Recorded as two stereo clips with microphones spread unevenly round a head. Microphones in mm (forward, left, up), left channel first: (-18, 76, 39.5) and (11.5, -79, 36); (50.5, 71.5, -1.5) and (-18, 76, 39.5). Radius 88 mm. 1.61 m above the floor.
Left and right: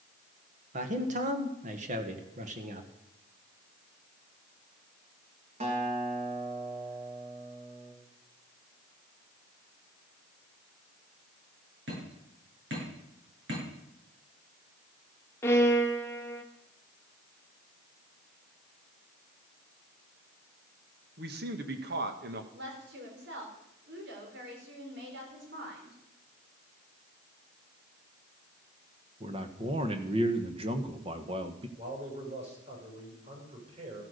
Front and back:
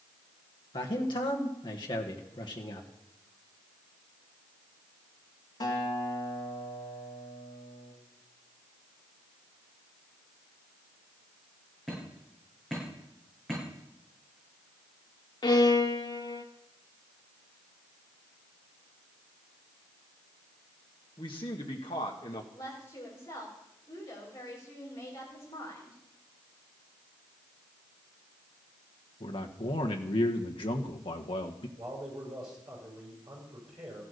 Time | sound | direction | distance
0.7 | a man speaking | 35° right | 1.6 m
5.6 | a guitar | 25° right | 3 m
11.9 | hammering | 105° right | 8 m
15.4 | a violin | 30° left | 1.1 m
21.2 | a man speaking | 50° right | 1.6 m
22.5 | a woman speaking | 60° right | 4.5 m
29.2 | a man speaking | 20° right | 1.4 m
31.8 | a man speaking | 130° right | 6 m